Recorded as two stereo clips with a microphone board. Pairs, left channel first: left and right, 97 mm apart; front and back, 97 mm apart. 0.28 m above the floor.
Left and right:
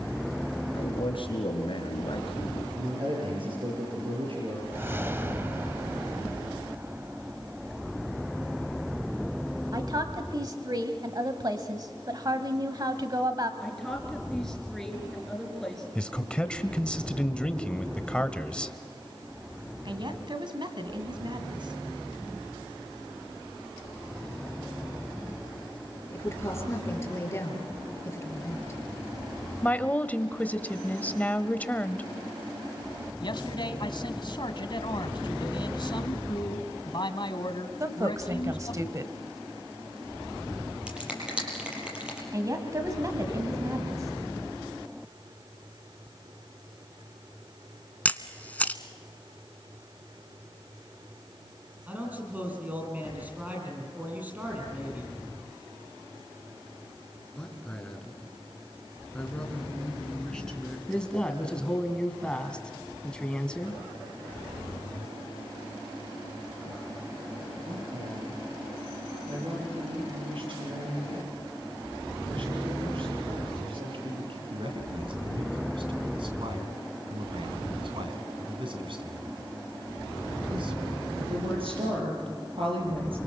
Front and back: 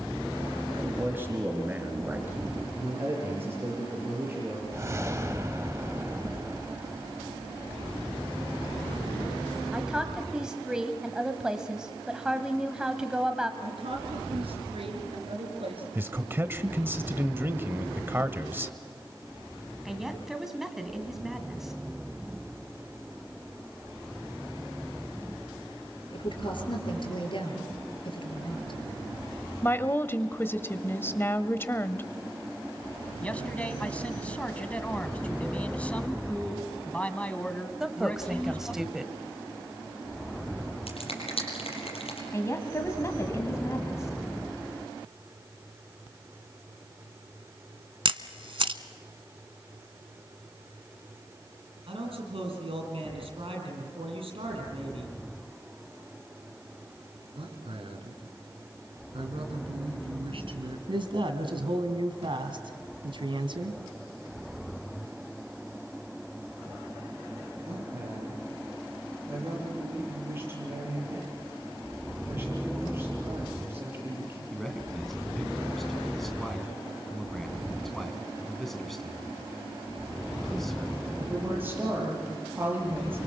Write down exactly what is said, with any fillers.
Очень умная собака. I talked at these three and other places, but hardly knew how to go about them. I talked at these three and other places. His coquetry consisted in drinking with the carters. And yet there was method in his madness. It would cost nothing to lay down, if it were not. My old inquisitiveness now returned. Yesterday I sent a sergeant at arms to demand some who, by my order... The folks think I'm stupid. And yet there was method in his madness. I don't suppose the old man described him before you started, maybe. What, lad? I rather believe you wish to know. It is that which is holding you fast. What's your answer? I rather believe you wish to know. He recognized the papers to be the squire, Morgan, and his wife, and visitors stand. The word star probably means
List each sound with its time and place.
0.7 s a man speaking: 110° left, 4.5 m
2.8 s a man speaking: 115° right, 5.5 m
4.7 s a whoosh: 140° right, 1.2 m
9.7 s a woman speaking: 100° right, 1.2 m
13.6 s a woman speaking: 175° left, 5 m
15.9 s a man speaking: 155° left, 1.2 m
19.9 s a woman speaking: 95° right, 2 m
26.1 s a woman speaking: 30° left, 4.5 m
29.6 s a woman speaking: 35° left, 1.0 m
33.2 s a man speaking: 75° left, 1.7 m
37.8 s a woman speaking: 100° right, 1.2 m
40.9 s a finger snap: 10° right, 6.5 m
42.3 s a woman speaking: 45° right, 2 m
48.0 s a camera shutter: 165° left, 0.9 m
51.9 s a man speaking: 160° right, 9 m
57.4 s a man speaking: 175° left, 3.5 m
60.9 s a man speaking: 170° left, 2.5 m
67.7 s a man speaking: 115° right, 8 m
74.5 s a man speaking: 85° right, 2.5 m
81.2 s a woman speaking: 110° right, 7.5 m